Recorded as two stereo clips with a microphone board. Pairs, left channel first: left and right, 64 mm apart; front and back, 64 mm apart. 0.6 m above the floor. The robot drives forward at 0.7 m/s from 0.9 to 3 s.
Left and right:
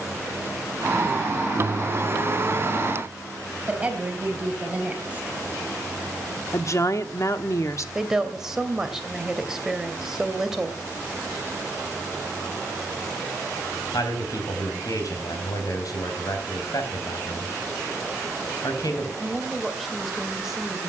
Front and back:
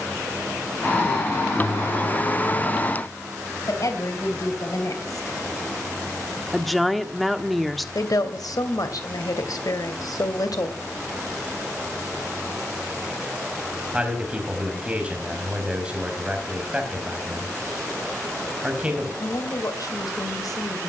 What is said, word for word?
But Edward did you for the next. A giant mountaineers. They dealt with so much and they had experienced so little. How do the people who engage in them, or those who are directly affected by them, are capable? I wonder what she was going to see.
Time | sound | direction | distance
3.7 | a woman speaking | 25° right | 3 m
6.5 | a woman speaking | 90° left | 1.1 m
8.0 | a woman speaking | 10° right | 2.5 m
13.9 | a man speaking | 105° left | 4 m
19.2 | a woman speaking | 10° right | 2.5 m